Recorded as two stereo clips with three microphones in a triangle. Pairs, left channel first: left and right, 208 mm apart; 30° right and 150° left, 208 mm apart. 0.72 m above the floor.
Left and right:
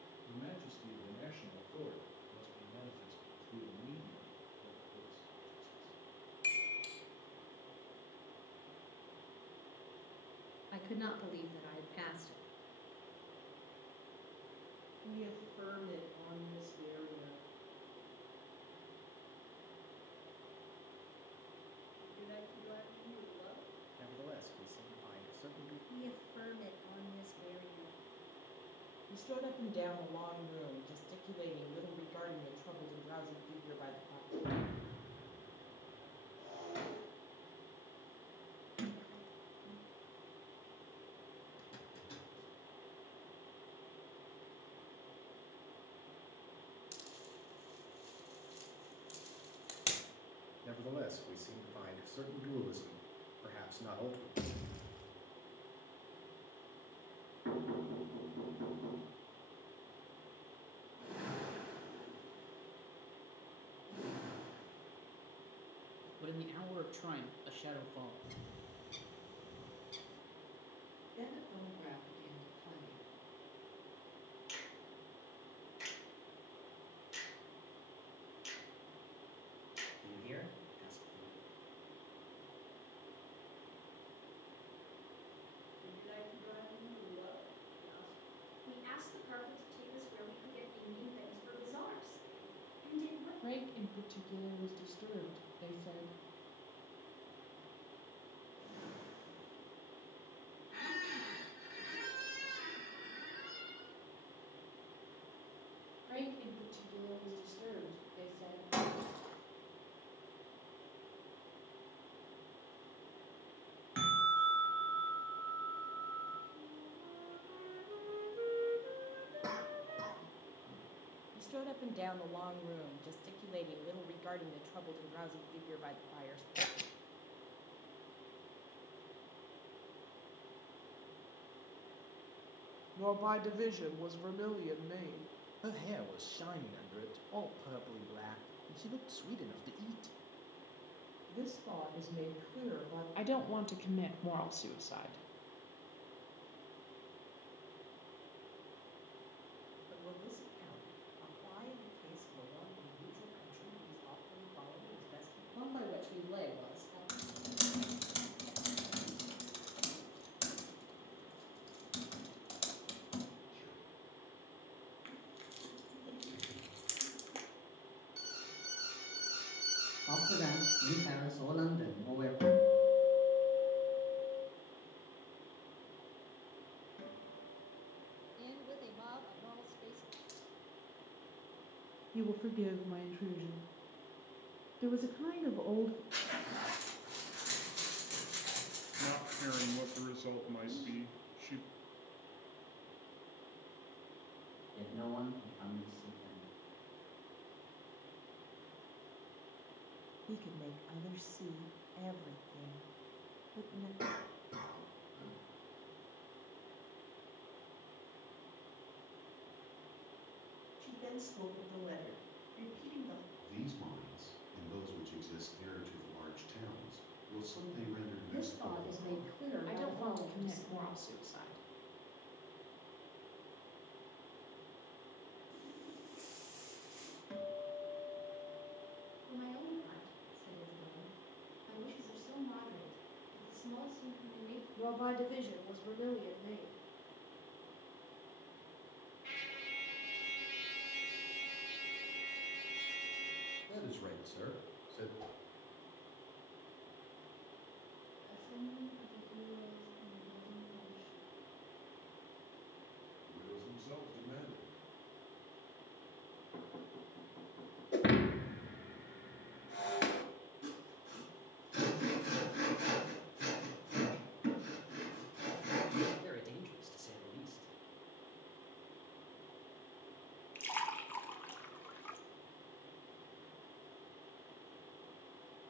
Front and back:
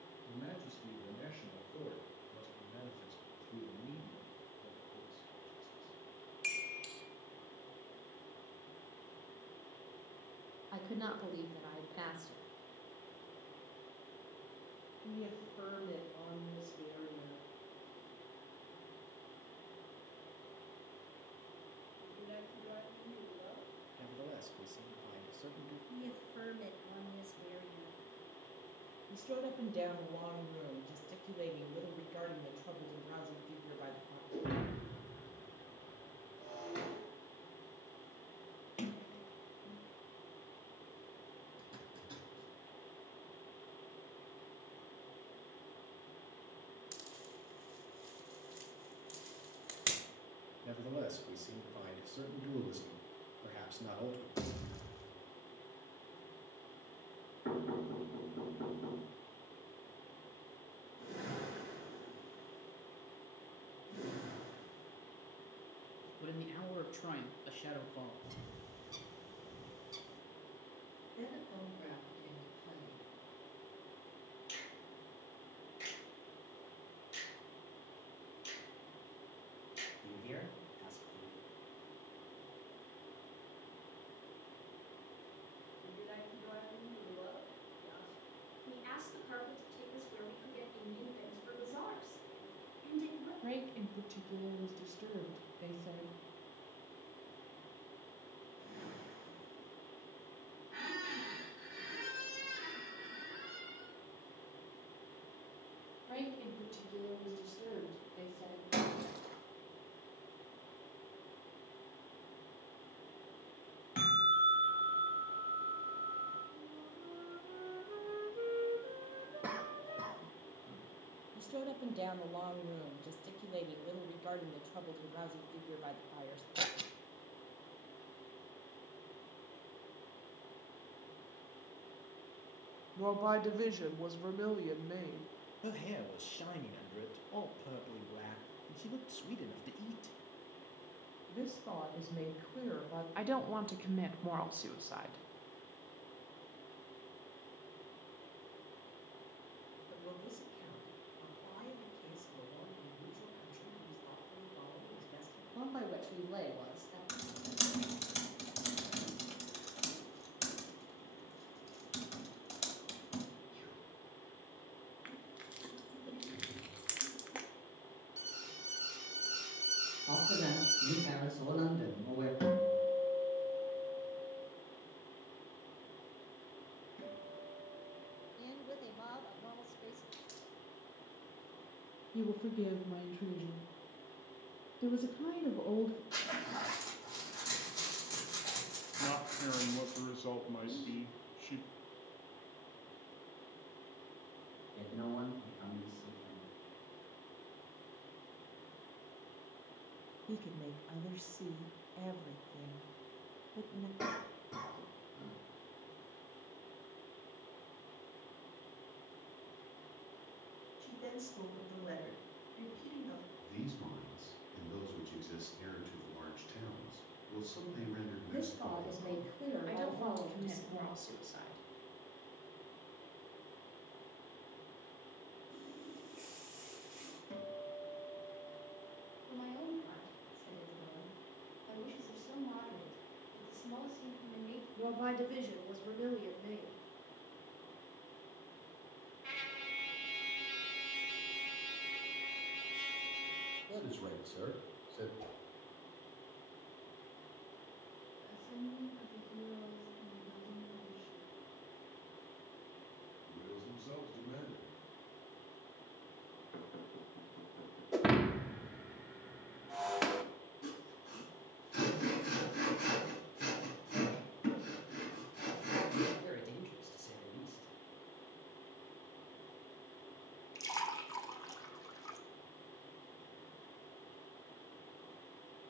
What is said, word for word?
The majesty of the national authority must be manifested through the medium of the courts of justice. I could not believe that I had passed it. We affirm it on this barrier. Would you like to write me as well? Nevertheless, we signify a certainty. We affirm it on this barrier. He strode up and down the long room, gesticulating, little regarding the troubled and drowsy figure by the cot. Nevertheless, we seem to find a certain dualism, perhaps not ultimate. But in the hour of triumph, a shadow falls. Then a phonograph began to play. Do you hear? Asked the man. Would you like to drive me to love? He asked. We asked the carpet to take us where we could get Indian things for bazaars. And it would... Frank, in particular, was disturbed, they said. Frank, in particular, was disturbed, they said. He strode up and down the long room, gesticulating, little regarding the troubled and drowsy figure by the fireside. Nor by division was vermilion made. Her hair was shining under it, all purply black, and she looked sweet enough to eat. This thought is made clearer by... I don't want to commit moral suicide. But will this account apply in the case of a warm and unusual country whose thoughtfully following was best... The plumb by which we lay was that... After that, New Paris or London or where... In with a mob of normal space... You will forgive my intrusion. There was a kind of old... Not caring what the result might be, she... Yet no one had come to see him. He could make others see everything, but no... She then spoke of the letter, repeating the... These minds, and those which exist nearer to the large towns, will someday render Mexico... This thought is made clearer by the following... I don't want to commit moral suicide. For my own part, said Isabella, my wishes are so moderate that the smallest income in me... Nor by division was vermilion made. That is right, sir, said... Assembling of the heroes and building of the shield. The whales themselves demand it. Very dangerous, to say the least.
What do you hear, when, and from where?
0.3 s a man speaking: 30° left, 1.9 m; by 5.9 s 80° right, 3 m
6.4 s a chime: 60° left, 1.0 m
10.7 s a woman speaking: 85° left, 0.9 m
15.0 s a woman speaking: 95° right, 0.9 m
22.0 s a woman speaking: 105° left, 1.1 m
24.0 s a man speaking: 165° right, 0.7 m
25.9 s a woman speaking: 120° left, 0.8 m
29.1 s a woman speaking: 145° left, 0.9 m
34.3 s breaking glass: 65° right, 4 m
38.8 s a sliding door: 90° right, 0.5 m
41.6 s a zipper: 115° left, 1.1 m
46.9 s a pop: 145° left, 1.1 m
50.6 s a man speaking: 165° right, 1.2 m
54.4 s a pop: 40° left, 0.7 m
57.5 s knocking: 70° right, 3.5 m
61.0 s a whoosh: 5° right, 1.7 m
66.2 s a man speaking: 50° right, 0.5 m
68.2 s a bird: 80° left, 0.6 m
71.2 s a woman speaking: 40° right, 2.5 m
74.5 s a finger snap: straight ahead, 2.5 m
80.0 s a man speaking: 105° right, 1.5 m
85.8 s a woman speaking: 110° right, 2.5 m
88.7 s a woman speaking: 60° right, 2.5 m
93.4 s a woman speaking: 135° left, 0.8 m
98.6 s a whoosh: 20° right, 1.8 m
100.7 s a squeak: 50° right, 2 m
106.1 s a woman speaking: 85° right, 2 m
108.7 s breaking glass: 170° right, 0.9 m
114.0 s a bell: 75° right, 1.3 m
116.5 s a flute: 145° right, 0.6 m
119.4 s a cough: 140° right, 0.8 m
121.3 s a woman speaking: 170° right, 0.6 m
126.5 s scissors: 100° left, 0.6 m
133.0 s a woman speaking: 150° right, 0.5 m
135.6 s a man speaking: 35° right, 0.6 m
141.3 s a woman speaking: 105° right, 1.1 m
143.2 s a woman speaking: 75° left, 0.5 m
149.9 s a man speaking: 15° right, 1.3 m
155.6 s a man speaking: 140° right, 1.0 m
157.1 s typing on a keyboard: 25° left, 1.0 m
163.5 s whispering: 130° right, 2.5 m
165.1 s crushing: 130° right, 0.7 m
168.2 s an alarm: 105° left, 1.1 m
170.1 s a man speaking: 155° left, 1.3 m
172.4 s a guitar: 30° left, 1.7 m
177.0 s a guitar: 80° right, 3 m
178.4 s a woman speaking: 65° right, 0.6 m
180.1 s a pop: 50° right, 2.5 m
182.1 s a woman speaking: 20° right, 0.5 m
186.1 s a zipper: 100° right, 1.9 m
189.0 s a man speaking: 85° right, 0.7 m
190.7 s whispering: 50° right, 0.9 m
194.8 s a man speaking: straight ahead, 2 m
200.3 s a woman speaking: 150° right, 0.5 m
204.0 s a cough: 125° right, 2 m
210.8 s a woman speaking: 40° right, 3 m
213.4 s a man speaking: 30° right, 2.5 m
218.3 s a woman speaking: 150° right, 1.5 m
219.7 s a woman speaking: 150° left, 1.3 m
225.5 s a running tap: 80° right, 3.5 m
227.3 s a guitar: straight ahead, 1.3 m
229.3 s a woman speaking: 85° right, 2.5 m
234.8 s a woman speaking: 135° left, 1.1 m
239.2 s a trumpet: 125° right, 3 m
243.7 s a man speaking: 95° left, 1.3 m
245.2 s a whoosh: 155° right, 1.5 m
248.2 s a woman speaking: 125° right, 3.5 m
253.3 s a man speaking: 55° right, 2 m
256.5 s knocking: 35° right, 1.8 m
257.9 s breaking glass: 60° left, 0.6 m
260.6 s sawing: 70° right, 4 m
266.2 s a man speaking: straight ahead, 1.6 m
270.6 s a splash: 20° left, 0.6 m